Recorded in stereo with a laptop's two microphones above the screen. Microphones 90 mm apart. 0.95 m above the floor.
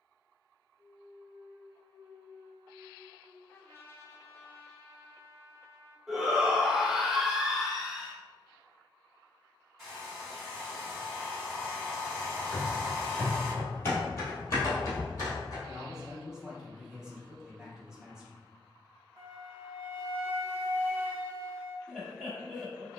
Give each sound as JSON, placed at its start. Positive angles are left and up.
{"t": 0.8, "sound": "a clunk", "side_deg": 20, "distance_m": 0.9}
{"t": 3.5, "sound": "a trumpet", "side_deg": 25, "distance_m": 0.7}
{"t": 6.1, "sound": "a shout", "side_deg": -5, "distance_m": 1.7}
{"t": 9.8, "sound": "a hair dryer", "side_deg": 5, "distance_m": 1.7}
{"t": 12.5, "sound": "running footsteps", "side_deg": 5, "distance_m": 1.0}
{"t": 15.7, "sound": "a man speaking", "side_deg": -5, "distance_m": 0.9}
{"t": 19.2, "sound": "a flute", "side_deg": -30, "distance_m": 1.2}
{"t": 21.9, "sound": "laughter", "side_deg": -5, "distance_m": 1.5}